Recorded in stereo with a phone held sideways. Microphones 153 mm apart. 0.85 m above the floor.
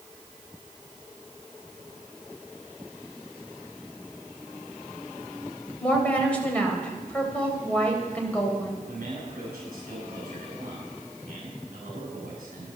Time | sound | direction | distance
5.8 | a woman speaking | 10° left (ahead or behind) | 3.5 m
8.8 | a man speaking | 60° right (ahead or behind) | 8.5 m